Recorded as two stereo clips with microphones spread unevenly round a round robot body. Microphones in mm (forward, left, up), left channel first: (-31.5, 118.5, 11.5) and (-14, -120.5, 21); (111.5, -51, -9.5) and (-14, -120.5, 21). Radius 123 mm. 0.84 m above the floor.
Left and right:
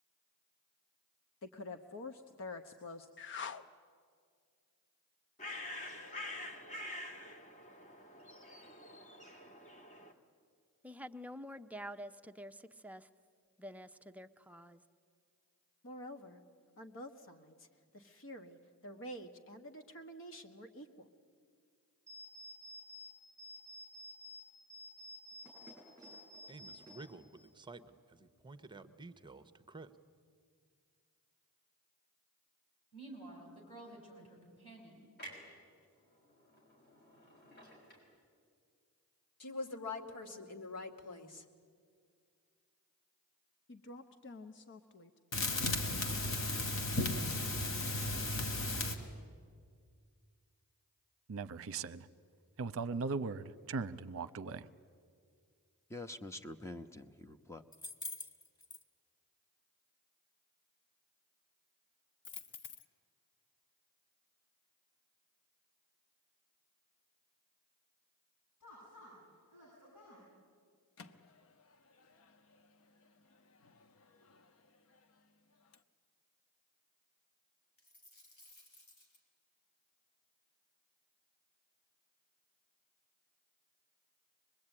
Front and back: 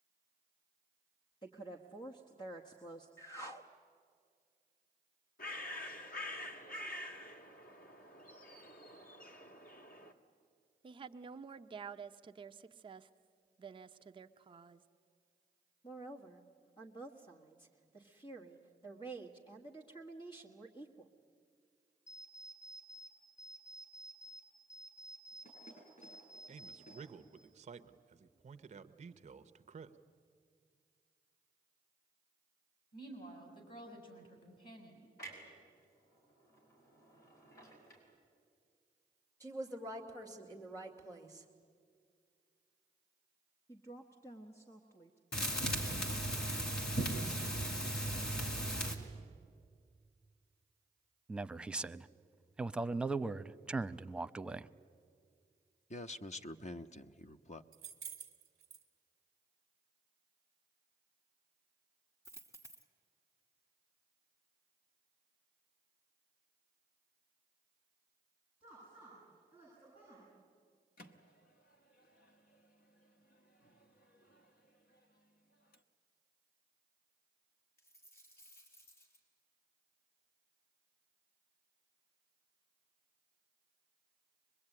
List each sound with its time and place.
1.4 s a woman speaking: 80° left, 0.9 m
3.2 s a whoosh: 85° left, 0.8 m
5.4 s a bird: 35° left, 1.5 m
10.8 s a woman speaking: 165° right, 0.6 m
15.8 s a woman speaking: 80° left, 1.6 m
22.1 s an alarm clock: 10° left, 6 m
26.5 s a man speaking: 150° right, 0.9 m
32.9 s a woman speaking: 25° left, 5 m
35.2 s a clunk: 45° left, 6 m
39.4 s a woman speaking: 105° left, 2.5 m
43.7 s a woman speaking: 85° left, 0.9 m
45.3 s a thud: 55° left, 1.9 m
51.3 s a man speaking: 60° right, 0.7 m
55.9 s a man speaking: 15° left, 0.7 m
57.7 s keys jangling: 165° left, 1.3 m
62.2 s a dropped coin: 110° left, 0.9 m
68.6 s a woman speaking: 85° left, 9 m
71.0 s a microwave: 60° left, 0.8 m
77.8 s a dropped coin: 45° left, 4 m